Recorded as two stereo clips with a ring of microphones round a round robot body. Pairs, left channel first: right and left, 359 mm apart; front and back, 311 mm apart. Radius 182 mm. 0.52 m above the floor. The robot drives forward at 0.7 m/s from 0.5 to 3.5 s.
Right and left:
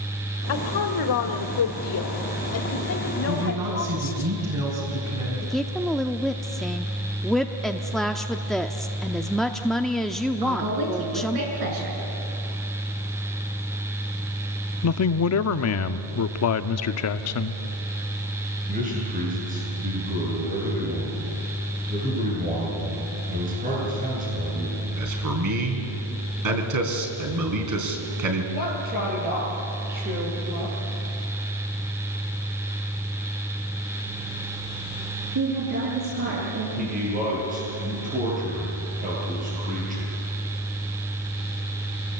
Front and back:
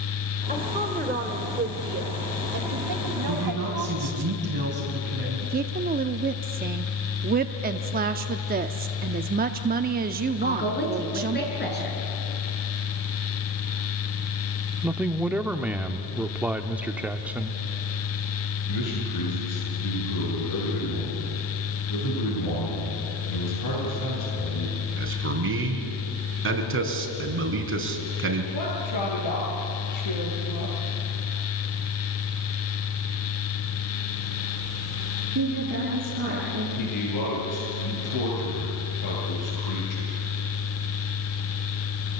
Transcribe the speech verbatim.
Give them a little whip, saying, "Whip and slash with this, and as much money as you want." I'll go with you with great pleasure. "Nothing whatever, ma'am," replied Mister Jackson. "Mister Priests, you go everyone. Everybody wants, and as far as that's As for me, Editus and Meletus can... What trot it off, children? He had done his part. He loves and tortured a helpless creature.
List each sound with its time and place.
0.5 s a woman speaking: 75° right, 1.4 m; by 4.3 s 145° right, 2 m
3.3 s a man speaking: 125° left, 5.5 m
5.4 s a woman speaking: 175° right, 0.7 m
10.4 s a woman speaking: 55° left, 6 m
14.8 s a man speaking: 95° right, 0.8 m
18.7 s a man speaking: 20° left, 9 m
25.0 s a man speaking: 130° left, 4.5 m
28.5 s a woman speaking: 25° left, 9 m
35.4 s a woman speaking: 130° left, 9 m
36.8 s a man speaking: 20° left, 10 m